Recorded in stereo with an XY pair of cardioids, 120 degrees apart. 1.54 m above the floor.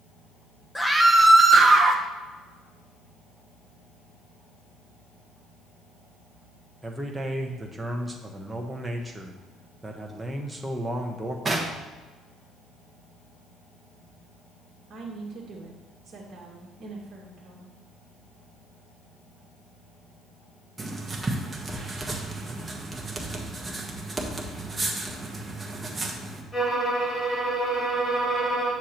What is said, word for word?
Every day the germs of a noble nature that had lain so long dormant. I mean to do it, said Dallin in a firm tone.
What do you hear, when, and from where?
0.8 s a scream: 5° left, 1.1 m; by 2.0 s 45° right, 1.4 m
6.8 s a man speaking: 10° right, 1.0 m
11.4 s knocking: 20° right, 1.4 m
14.9 s a woman speaking: 45° right, 1.9 m
20.8 s writing: 20° right, 1.3 m
26.5 s a violin: 5° left, 3.5 m